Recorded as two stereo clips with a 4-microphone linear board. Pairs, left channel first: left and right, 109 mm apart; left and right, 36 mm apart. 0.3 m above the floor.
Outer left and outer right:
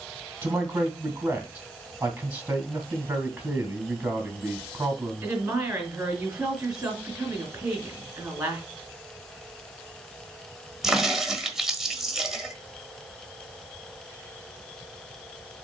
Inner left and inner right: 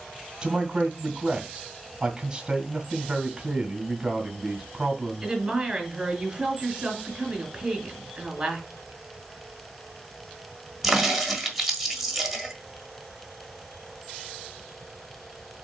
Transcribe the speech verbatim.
To my great regret, I can state nothing very clearly regarding these problems. In admiring her, you felt yourself becoming a pagan and a lack.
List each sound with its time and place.
0.4 s a man speaking: 20° right (ahead or behind), 2 m
5.2 s a woman speaking: 10° right (ahead or behind), 3 m
10.8 s a crack: 5° right (ahead or behind), 1.3 m